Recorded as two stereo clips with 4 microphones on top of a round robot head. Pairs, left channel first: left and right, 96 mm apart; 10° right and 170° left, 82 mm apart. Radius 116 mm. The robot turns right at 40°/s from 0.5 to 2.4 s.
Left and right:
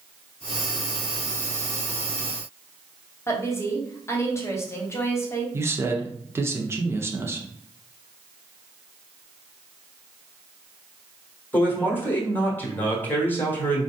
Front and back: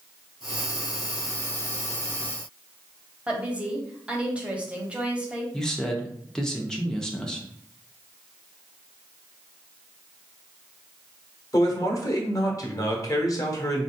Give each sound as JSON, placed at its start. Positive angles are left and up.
{"t": 3.3, "sound": "a woman speaking", "azimuth_deg": 110, "distance_m": 1.2}
{"t": 5.5, "sound": "a man speaking", "azimuth_deg": -80, "distance_m": 0.8}
{"t": 11.5, "sound": "a man speaking", "azimuth_deg": 25, "distance_m": 1.4}